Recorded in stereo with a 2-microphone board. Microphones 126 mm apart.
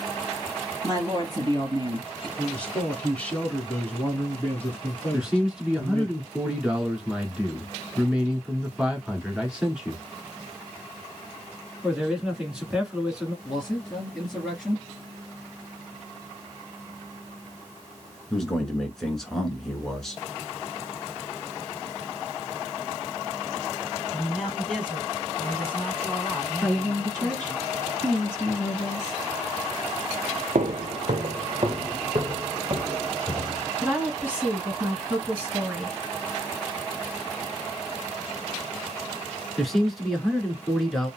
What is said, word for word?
My lord, said the old man. It was thought he sheltered those wandering bands of Confederates. There seems to be one hundred forty dollars my due, remaining from the five hundred I sent you. For there is nothing superfluous in the... Was it an insurrection? He was going to make things hum, he was. In the desert, and does not go out. Are you going to church? Yes, my lord is. But I will proceed with my hopeless story. There seems to be one hundred forty dollars.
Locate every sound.
0.8 s a woman speaking: 30° right (ahead or behind), 3 m
2.4 s a man speaking: 10° left (ahead or behind), 1.3 m
5.1 s a man speaking: 5° right (ahead or behind), 1.5 m
11.8 s a man speaking: 5° right (ahead or behind), 1.2 m
13.4 s a man speaking: 5° right (ahead or behind), 3 m
18.3 s a man speaking: 5° left (ahead or behind), 1.3 m
24.1 s a man speaking: 5° right (ahead or behind), 2.5 m
26.6 s a woman speaking: 10° left (ahead or behind), 2.0 m
30.6 s footsteps: 80° right, 0.6 m; by 33.7 s 30° right (ahead or behind), 2 m
33.8 s a woman speaking: 10° right (ahead or behind), 1.6 m
39.6 s a man speaking: centre (ahead or behind), 1.4 m